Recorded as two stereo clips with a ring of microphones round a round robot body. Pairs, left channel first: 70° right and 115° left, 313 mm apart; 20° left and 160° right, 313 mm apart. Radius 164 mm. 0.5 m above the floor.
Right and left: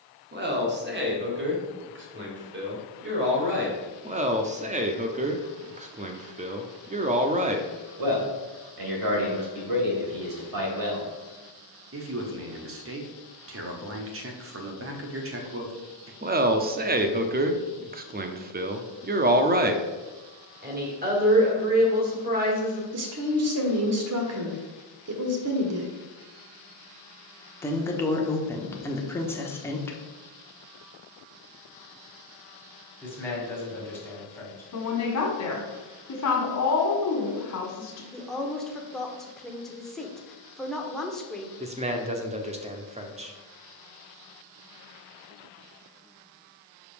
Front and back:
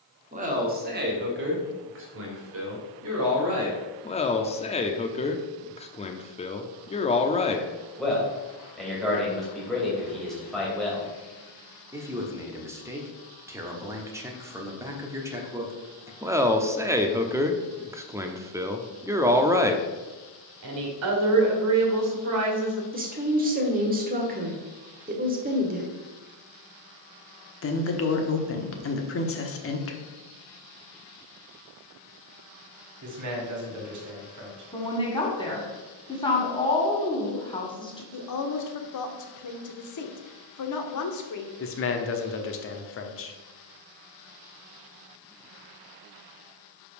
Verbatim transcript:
Well, say, Hooker, exclaimed Phil, you're all right. Well, say, Hooker, exclaimed Phil, you're all right. Well, then your guardian must be brave if he is to fight well. If you have made a mistake, tear a blank check from the back of your checkbook. Well, say, Hooker, exclaimed Phil, you're all right. Any other agreeable surprises? A strange surname struck her. It was Benedict. Then the door opened and the princess entered. This man doesn't understand French. But when they got there, they found all the little houses. They almost forgot to cling to the seat, for not one scream. This man doesn't understand French.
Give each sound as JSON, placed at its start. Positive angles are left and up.
{"t": 0.3, "sound": "a man speaking", "azimuth_deg": 150, "distance_m": 1.6}
{"t": 4.0, "sound": "a man speaking", "azimuth_deg": 70, "distance_m": 0.7}
{"t": 8.0, "sound": "a man speaking", "azimuth_deg": 110, "distance_m": 3.0}
{"t": 11.9, "sound": "a man speaking", "azimuth_deg": 125, "distance_m": 1.3}
{"t": 16.2, "sound": "a man speaking", "azimuth_deg": 130, "distance_m": 0.7}
{"t": 20.6, "sound": "a woman speaking", "azimuth_deg": 170, "distance_m": 2.0}
{"t": 22.9, "sound": "a woman speaking", "azimuth_deg": 145, "distance_m": 1.5}
{"t": 27.6, "sound": "a woman speaking", "azimuth_deg": 10, "distance_m": 1.2}
{"t": 33.0, "sound": "a man speaking", "azimuth_deg": -155, "distance_m": 2.0}
{"t": 34.7, "sound": "a woman speaking", "azimuth_deg": -50, "distance_m": 1.9}
{"t": 38.1, "sound": "a woman speaking", "azimuth_deg": 20, "distance_m": 1.2}
{"t": 41.6, "sound": "a man speaking", "azimuth_deg": 50, "distance_m": 0.9}